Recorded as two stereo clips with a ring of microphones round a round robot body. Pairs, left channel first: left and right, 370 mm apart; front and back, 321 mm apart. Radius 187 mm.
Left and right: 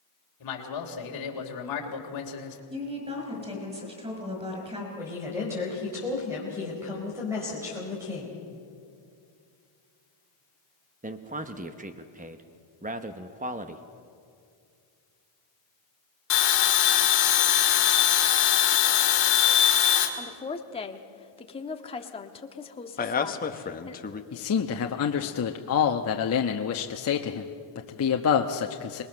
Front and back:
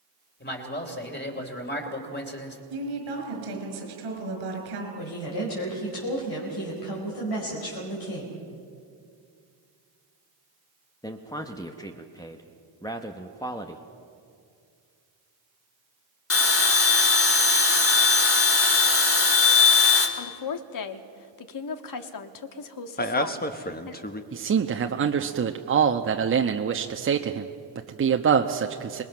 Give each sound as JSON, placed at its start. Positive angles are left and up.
{"t": 0.4, "sound": "a man speaking", "azimuth_deg": 55, "distance_m": 3.0}
{"t": 2.7, "sound": "a woman speaking", "azimuth_deg": -165, "distance_m": 5.5}
{"t": 5.0, "sound": "a woman speaking", "azimuth_deg": -5, "distance_m": 4.5}
{"t": 11.0, "sound": "a man speaking", "azimuth_deg": -60, "distance_m": 0.9}
{"t": 16.3, "sound": "a bell", "azimuth_deg": 45, "distance_m": 2.5}
{"t": 20.2, "sound": "a woman speaking", "azimuth_deg": 15, "distance_m": 1.2}
{"t": 23.0, "sound": "a man speaking", "azimuth_deg": 40, "distance_m": 1.2}
{"t": 24.3, "sound": "a man speaking", "azimuth_deg": 135, "distance_m": 0.9}